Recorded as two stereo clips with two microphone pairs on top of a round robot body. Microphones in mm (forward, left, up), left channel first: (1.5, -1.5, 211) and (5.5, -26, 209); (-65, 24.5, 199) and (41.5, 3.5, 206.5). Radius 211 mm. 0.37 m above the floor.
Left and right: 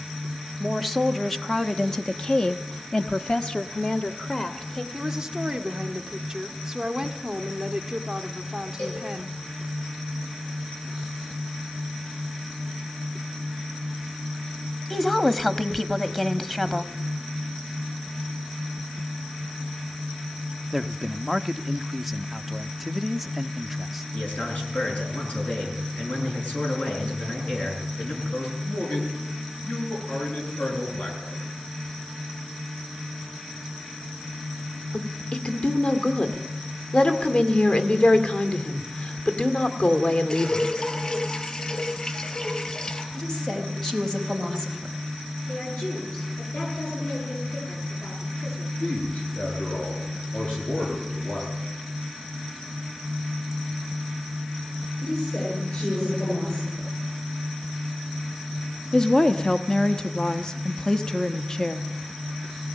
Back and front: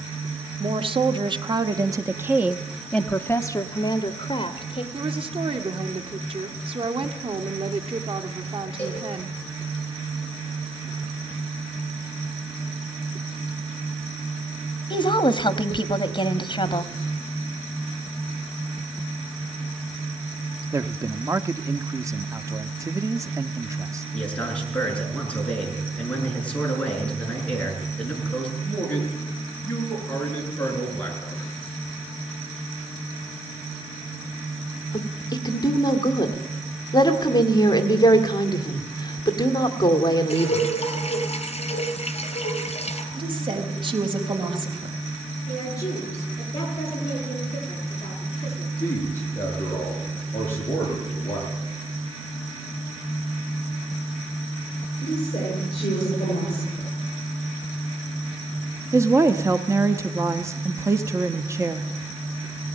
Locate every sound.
0.6 s a woman speaking: 10° left, 1.7 m; by 4.8 s 150° left, 1.7 m
4.9 s a woman speaking: 15° right, 1.7 m
8.8 s a cowbell: 95° left, 10 m
14.9 s a woman speaking: straight behind, 1.1 m
20.7 s a man speaking: 10° right, 0.9 m
24.1 s a man speaking: 90° left, 6.5 m
28.6 s a man speaking: 95° left, 6.5 m
34.9 s a woman speaking: 130° left, 2 m
40.3 s dripping: 155° left, 3.5 m
43.1 s a woman speaking: 30° left, 4 m
45.5 s a woman speaking: 110° left, 9 m
48.8 s a man speaking: 100° left, 8 m
55.0 s a woman speaking: 125° left, 9.5 m
58.9 s a woman speaking: 45° left, 1.3 m